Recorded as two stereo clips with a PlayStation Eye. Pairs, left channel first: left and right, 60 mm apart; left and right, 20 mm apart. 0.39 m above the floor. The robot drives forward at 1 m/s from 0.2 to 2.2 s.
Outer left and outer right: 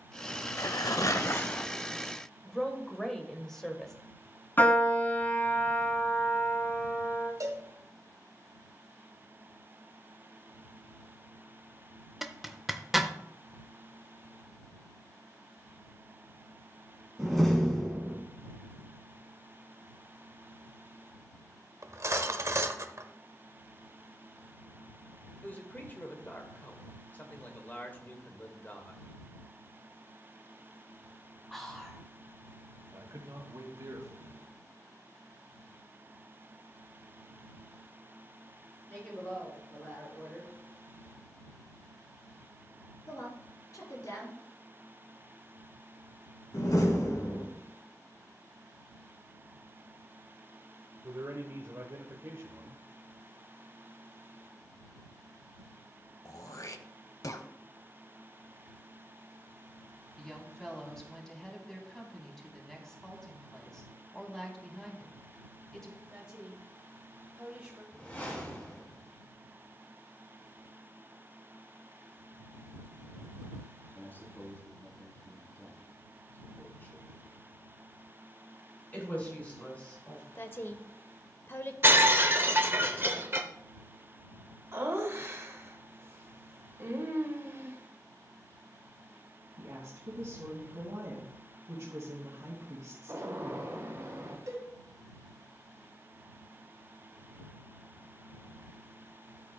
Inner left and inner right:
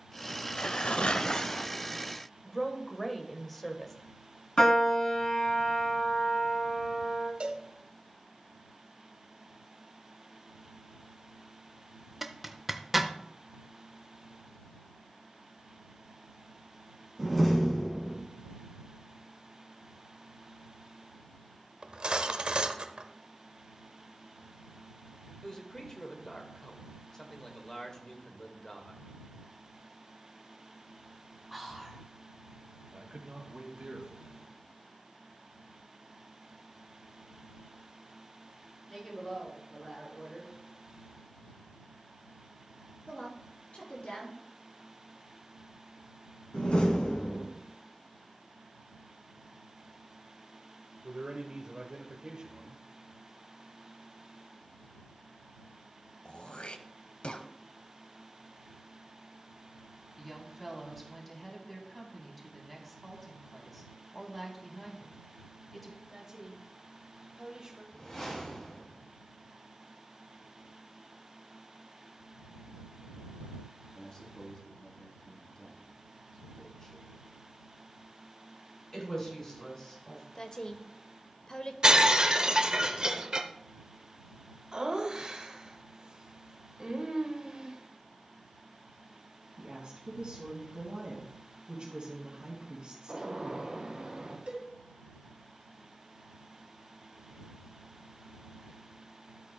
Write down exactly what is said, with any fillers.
Grow grain in service. It was a creature of a dark color, something like a large Newfoundland dog. I could not wait there for you. Take him below, the latter ordered. Go on, chuck him down. Were there any means of identification on him? The young fellows went ahead of their company to the next halting place, or lagged behind him. It Dati, Polish. I suppose that nothing can be done, poor children. It was useless. Dati, Polish. Oh. Mm. He asked for the sword of Goliath, which was in the high priest's keeping.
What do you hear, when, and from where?
0.3 s tearing paper: 35° left (ahead or behind), 0.7 m; by 1.8 s 25° left (ahead or behind), 1.0 m
2.5 s a woman speaking: 10° left (ahead or behind), 1.3 m
4.6 s a piano: 30° left (ahead or behind), 1.6 m
7.4 s a cowbell: 65° right (ahead or behind), 1.3 m
12.2 s a zipper: 5° right (ahead or behind), 0.6 m
17.2 s a door slam: 5° left (ahead or behind), 2.5 m
21.8 s cutlery clinking: 50° right (ahead or behind), 0.7 m
25.4 s a man speaking: 30° left (ahead or behind), 1.5 m
31.5 s whispering: 5° left (ahead or behind), 3 m
32.9 s a man speaking: 65° right (ahead or behind), 2 m
38.9 s a woman speaking: 40° left (ahead or behind), 4.5 m
43.1 s a woman speaking: 70° left (ahead or behind), 5.5 m
46.5 s a door slam: 65° left (ahead or behind), 2.5 m
51.0 s a man speaking: 45° right (ahead or behind), 1.1 m
56.2 s throat clearing: 65° left (ahead or behind), 0.8 m
60.2 s a woman speaking: 5° left (ahead or behind), 3 m
66.1 s a woman speaking: 15° right (ahead or behind), 1.5 m
67.9 s a whoosh: 25° left (ahead or behind), 3 m
74.0 s a man speaking: 35° left (ahead or behind), 3 m
78.9 s a woman speaking: 25° left (ahead or behind), 4.5 m
80.3 s a woman speaking: 40° left (ahead or behind), 1.1 m
81.8 s breaking glass: 40° right (ahead or behind), 0.8 m
84.7 s laughter: 45° right (ahead or behind), 1.4 m
89.6 s a woman speaking: 50° right (ahead or behind), 3 m
93.1 s a gunshot: 50° right (ahead or behind), 4 m
94.5 s a cowbell: 70° right (ahead or behind), 2.0 m